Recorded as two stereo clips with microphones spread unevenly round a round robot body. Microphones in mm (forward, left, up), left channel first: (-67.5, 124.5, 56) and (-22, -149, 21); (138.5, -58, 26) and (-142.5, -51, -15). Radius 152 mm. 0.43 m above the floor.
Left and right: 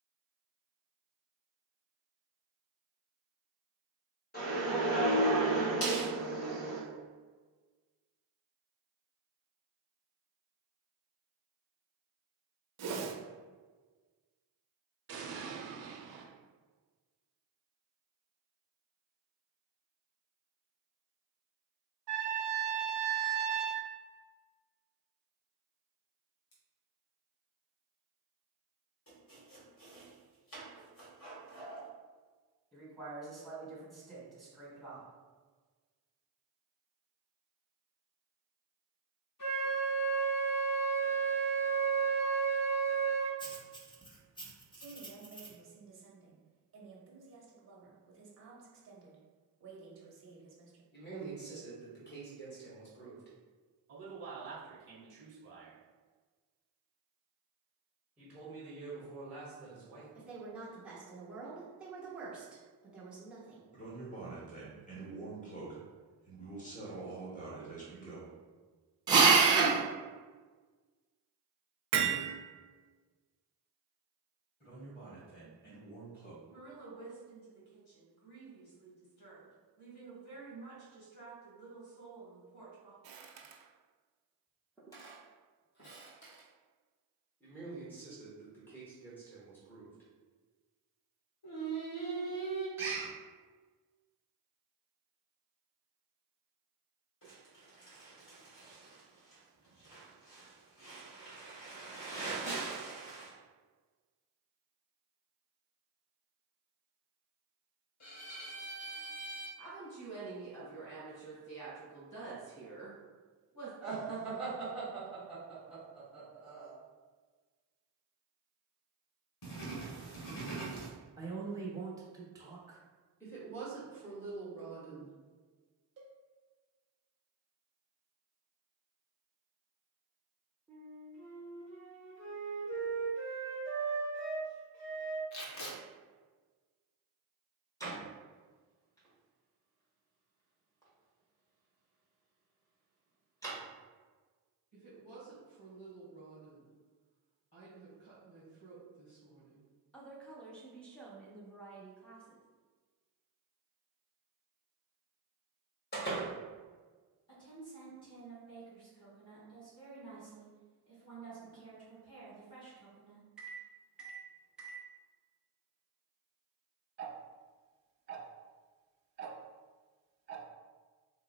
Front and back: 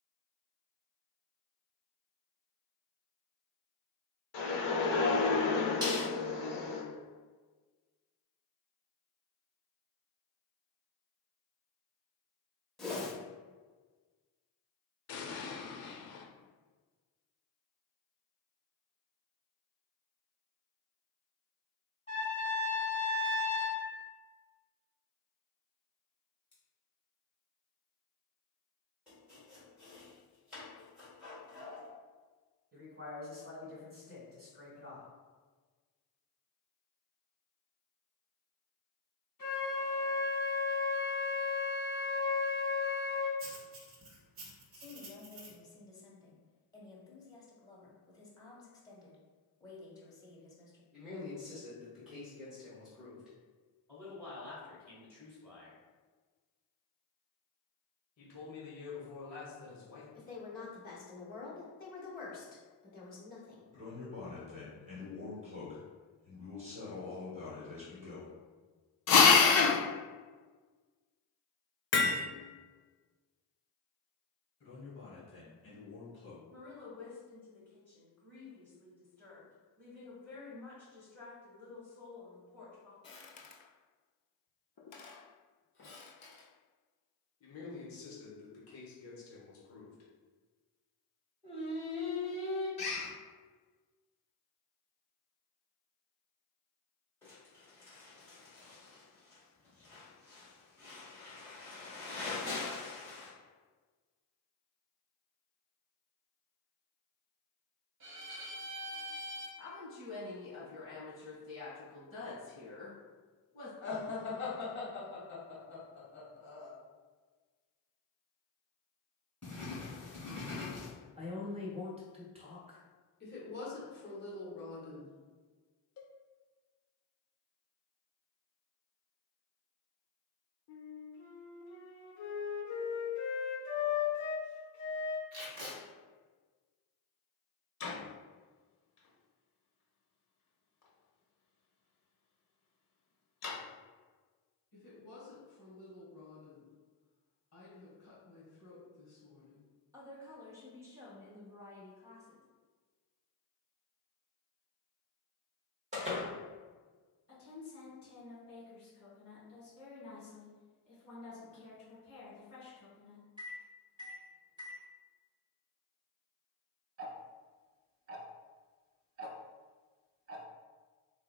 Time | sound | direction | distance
4.3 | a whoosh | 35° left | 1.0 m
5.8 | a snare drum | 120° left | 1.3 m
12.8 | a whoosh | 95° right | 0.7 m
15.1 | an explosion | 40° right | 0.7 m
22.1 | a trumpet | 75° right | 1.1 m
26.5 | scissors | 75° left | 1.3 m
29.1 | chopping | 105° left | 1.3 m
32.7 | a man speaking | 165° right | 1.6 m
39.4 | a flute | 60° left | 1.6 m
43.4 | writing | 175° left | 0.7 m
44.7 | a woman speaking | 85° right | 1.2 m
50.9 | a man speaking | 110° left | 1.1 m
53.9 | a man speaking | 95° right | 1.3 m
58.2 | a man speaking | 10° right | 1.1 m
60.1 | a woman speaking | 20° right | 0.9 m
63.7 | a man speaking | 150° left | 1.0 m
69.1 | a drill | 20° right | 0.7 m
71.9 | hammering | 55° right | 0.7 m
74.6 | a man speaking | 40° left | 1.8 m
76.5 | a woman speaking | 85° left | 1.5 m
83.0 | footsteps | 65° right | 0.8 m
87.4 | a man speaking | 10° left | 1.0 m
91.4 | singing | 110° left | 0.8 m
92.8 | a bird | 45° right | 0.8 m
97.2 | crumpling | 85° left | 1.6 m
102.5 | a snare drum | 85° left | 1.9 m
108.0 | a violin | 135° left | 0.8 m
109.6 | a woman speaking | 70° left | 2.0 m
113.8 | laughter | 10° right | 1.3 m
119.4 | writing | 85° left | 0.9 m
121.2 | a man speaking | 140° right | 1.0 m
123.2 | a woman speaking | 15° left | 1.2 m
126.0 | a cowbell | 40° right | 0.6 m
130.7 | a flute | 10° left | 0.8 m
135.3 | tape being pulled | 125° left | 0.7 m
137.8 | a door slam | 15° left | 1.1 m
144.7 | a woman speaking | 45° left | 1.9 m
149.9 | a woman speaking | 160° right | 0.7 m
155.9 | a door slam | 140° left | 1.0 m
157.3 | a woman speaking | 25° left | 1.8 m
163.4 | a microwave | 150° right | 0.8 m
167.0 | ticking | 135° right | 0.6 m